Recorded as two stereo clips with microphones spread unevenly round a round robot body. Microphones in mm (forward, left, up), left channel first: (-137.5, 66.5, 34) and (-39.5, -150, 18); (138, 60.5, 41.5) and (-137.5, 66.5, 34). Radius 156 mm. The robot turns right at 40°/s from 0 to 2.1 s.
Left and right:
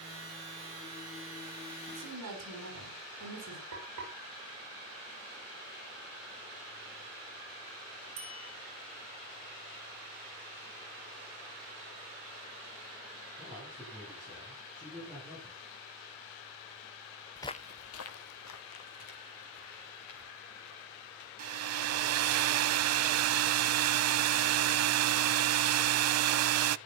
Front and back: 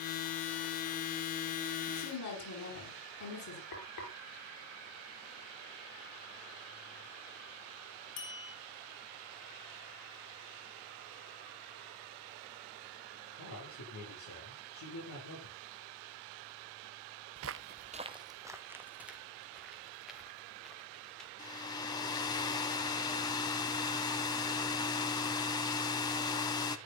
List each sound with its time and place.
1.9 s a woman speaking: 45° right, 6.5 m; by 3.6 s 35° right, 6.5 m
3.7 s frying: 35° right, 6 m
8.2 s a bell: 20° right, 4.5 m
13.3 s a man speaking: 15° left, 9 m
17.4 s footsteps: 170° right, 0.6 m; by 21.3 s 85° left, 5.5 m
21.4 s a hair dryer: 80° right, 0.6 m